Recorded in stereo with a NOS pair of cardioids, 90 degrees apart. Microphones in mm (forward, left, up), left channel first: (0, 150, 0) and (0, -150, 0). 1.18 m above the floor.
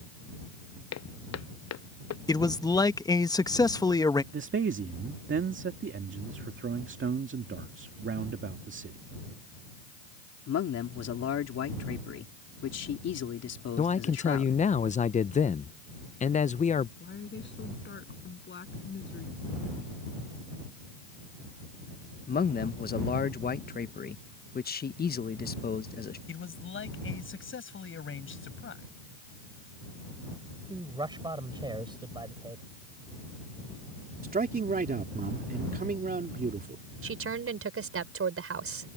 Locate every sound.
0.9 s footsteps: 60° left
2.3 s a man speaking: 15° left
4.3 s a man speaking: 40° right
10.5 s a man speaking: 60° left
13.8 s a man speaking: 25° left
17.0 s a woman speaking: 40° left
22.3 s a man speaking: 35° left
26.3 s a man speaking: 45° left
30.7 s a man speaking: 15° right
34.2 s a man speaking: 30° right
37.0 s a woman speaking: 45° right